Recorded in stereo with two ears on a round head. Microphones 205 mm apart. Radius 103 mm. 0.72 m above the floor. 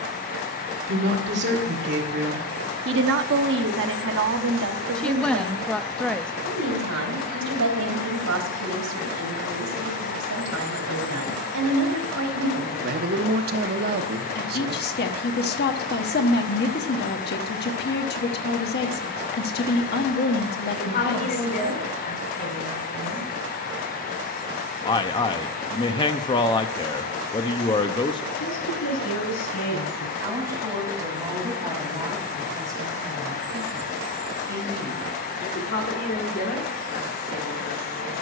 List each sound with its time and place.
0.9 s a woman speaking: 50° right (ahead or behind), 1.8 m
2.9 s a woman speaking: 55° right (ahead or behind), 1.0 m
5.0 s a woman speaking: 5° left (ahead or behind), 0.5 m
6.4 s a woman speaking: 75° right (ahead or behind), 3 m
12.8 s a man speaking: 45° right (ahead or behind), 0.9 m
14.3 s a woman speaking: 45° left (ahead or behind), 1.3 m
20.8 s a woman speaking: 45° left (ahead or behind), 3.5 m
24.9 s a man speaking: 20° left (ahead or behind), 0.6 m
28.4 s a woman speaking: 65° left (ahead or behind), 7 m
30.2 s a woman speaking: 15° right (ahead or behind), 5 m
35.5 s a woman speaking: 45° left (ahead or behind), 2 m